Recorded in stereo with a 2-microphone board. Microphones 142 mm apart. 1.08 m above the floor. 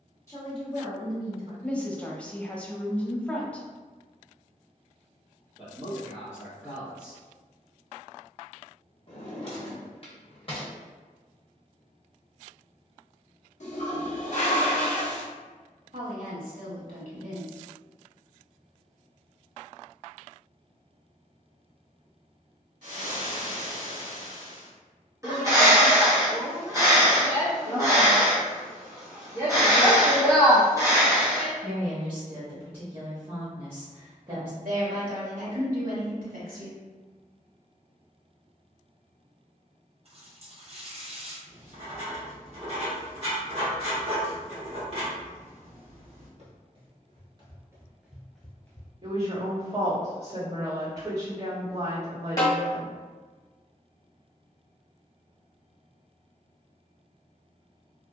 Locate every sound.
0.3 s a woman speaking: 20° left (ahead or behind), 1.0 m; by 1.5 s 45° right (ahead or behind), 1.2 m
1.6 s a woman speaking: 10° left (ahead or behind), 0.6 m
5.6 s a man speaking: 20° right (ahead or behind), 1.1 m
9.1 s a drawer: 40° left (ahead or behind), 0.8 m
13.6 s a toilet flushing: 55° left (ahead or behind), 0.8 m
15.9 s a woman speaking: 80° right, 1.4 m
22.8 s frying: 65° right (ahead or behind), 1.0 m
25.2 s a bird: 20° right (ahead or behind), 1.0 m
31.6 s a woman speaking: 35° right (ahead or behind), 0.8 m
34.6 s a woman speaking: 90° right, 1.7 m
40.0 s a running tap: 45° right (ahead or behind), 0.7 m
41.5 s writing: 45° right (ahead or behind), 1.2 m
46.4 s running footsteps: 50° right (ahead or behind), 1.7 m; by 48.9 s 25° left (ahead or behind), 1.2 m
49.0 s a woman speaking: 50° right (ahead or behind), 1.7 m
52.4 s a snare drum: 25° left (ahead or behind), 1.2 m